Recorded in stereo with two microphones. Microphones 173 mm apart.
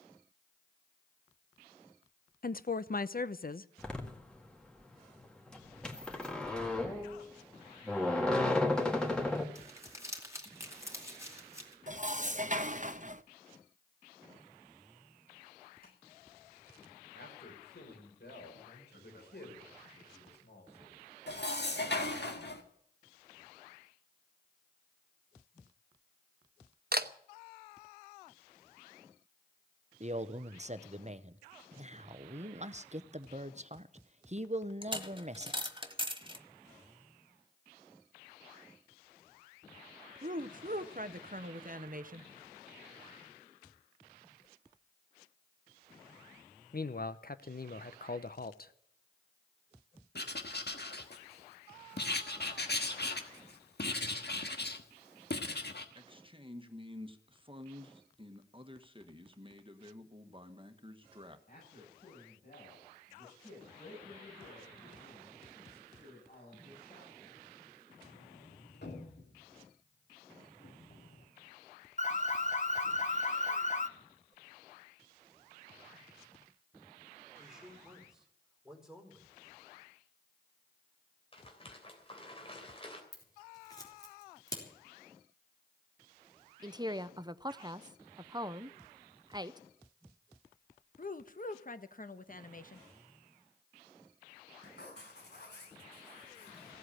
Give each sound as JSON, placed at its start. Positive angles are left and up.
{"t": 2.4, "sound": "a woman speaking", "side_deg": 60, "distance_m": 0.6}
{"t": 3.8, "sound": "a door slam", "side_deg": 5, "distance_m": 1.8}
{"t": 9.6, "sound": "crumpling", "side_deg": -15, "distance_m": 2.5}
{"t": 11.9, "sound": "dishes clattering", "side_deg": -45, "distance_m": 0.7}
{"t": 15.8, "sound": "tapping", "side_deg": 60, "distance_m": 9.5}
{"t": 17.1, "sound": "a man speaking", "side_deg": 85, "distance_m": 4.5}
{"t": 18.6, "sound": "a man speaking", "side_deg": 80, "distance_m": 7.5}
{"t": 21.3, "sound": "dishes clattering", "side_deg": 80, "distance_m": 1.8}
{"t": 26.9, "sound": "a camera shutter", "side_deg": -65, "distance_m": 0.7}
{"t": 30.0, "sound": "a man speaking", "side_deg": -40, "distance_m": 0.7}
{"t": 34.8, "sound": "a dropped coin", "side_deg": -30, "distance_m": 1.2}
{"t": 40.2, "sound": "a woman speaking", "side_deg": -55, "distance_m": 0.8}
{"t": 46.7, "sound": "a man speaking", "side_deg": 60, "distance_m": 0.8}
{"t": 50.1, "sound": "writing", "side_deg": 75, "distance_m": 1.4}
{"t": 56.0, "sound": "a man speaking", "side_deg": -30, "distance_m": 1.4}
{"t": 61.5, "sound": "a man speaking", "side_deg": 55, "distance_m": 9.0}
{"t": 68.0, "sound": "a sliding door", "side_deg": 80, "distance_m": 3.0}
{"t": 72.0, "sound": "an alarm", "side_deg": 45, "distance_m": 0.8}
{"t": 77.4, "sound": "a man speaking", "side_deg": -5, "distance_m": 4.5}
{"t": 81.3, "sound": "a rattle", "side_deg": 35, "distance_m": 3.0}
{"t": 83.1, "sound": "scissors", "side_deg": 20, "distance_m": 4.0}
{"t": 86.6, "sound": "a woman speaking", "side_deg": -25, "distance_m": 0.6}
{"t": 91.0, "sound": "a woman speaking", "side_deg": 50, "distance_m": 0.9}
{"t": 94.6, "sound": "writing", "side_deg": 85, "distance_m": 5.5}